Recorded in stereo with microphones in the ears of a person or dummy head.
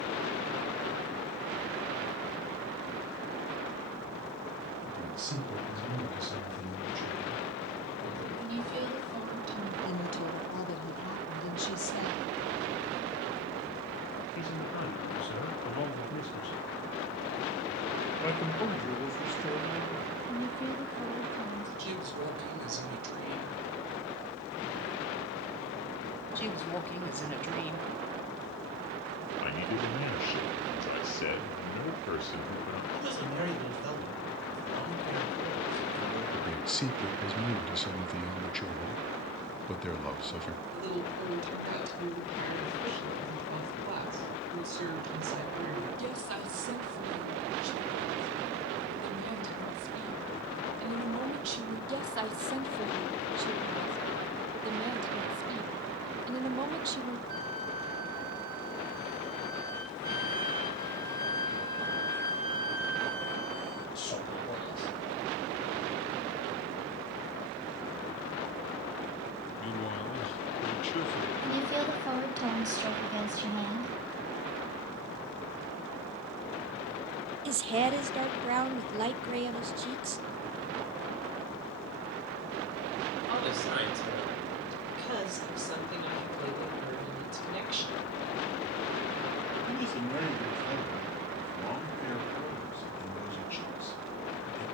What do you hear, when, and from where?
4.8 s a man speaking: 70° right (ahead or behind), 5.5 m; by 8.3 s 85° right, 4 m
8.4 s a woman speaking: 80° right, 6.5 m
9.8 s a woman speaking: 80° left, 0.9 m
14.3 s a man speaking: 75° left (ahead or behind), 1.1 m
18.2 s a man speaking: 20° left (ahead or behind), 2.0 m
20.3 s a woman speaking: 15° left (ahead or behind), 0.5 m
21.8 s a woman speaking: 80° right, 4 m
26.4 s a woman speaking: 10° left (ahead or behind), 1.7 m
29.4 s a man speaking: 65° left (ahead or behind), 0.6 m
32.9 s a man speaking: 80° right, 5.5 m
36.3 s a man speaking: 5° left (ahead or behind), 0.9 m
40.7 s a woman speaking: 60° right (ahead or behind), 5 m
46.0 s a woman speaking: 75° right (ahead or behind), 3 m
51.9 s a woman speaking: 20° right (ahead or behind), 0.7 m
57.3 s a flute: 50° right (ahead or behind), 2.5 m
64.0 s a man speaking: 25° left (ahead or behind), 3 m
69.6 s a man speaking: 40° left (ahead or behind), 0.6 m
71.4 s a woman speaking: 15° right (ahead or behind), 1.7 m
77.5 s a woman speaking: 30° right (ahead or behind), 0.7 m
83.3 s a woman speaking: 70° right (ahead or behind), 3 m
84.9 s a woman speaking: 45° right (ahead or behind), 5 m
89.7 s a man speaking: 15° left (ahead or behind), 2.5 m